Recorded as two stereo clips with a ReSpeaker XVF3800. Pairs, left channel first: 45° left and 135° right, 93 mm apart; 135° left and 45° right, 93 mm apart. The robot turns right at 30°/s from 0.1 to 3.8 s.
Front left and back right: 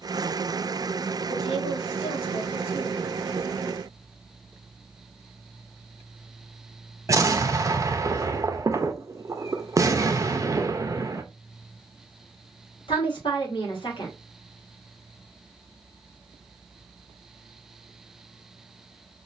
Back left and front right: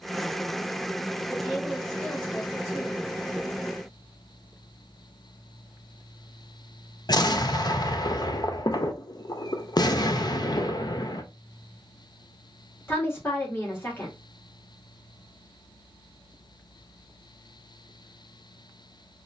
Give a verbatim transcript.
The table still spoke too. Tommy spotted me in a second.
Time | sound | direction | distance
1.3 | a woman speaking | 35° left | 1.6 m
7.1 | an explosion | 170° left | 0.5 m
12.9 | a woman speaking | 70° left | 1.6 m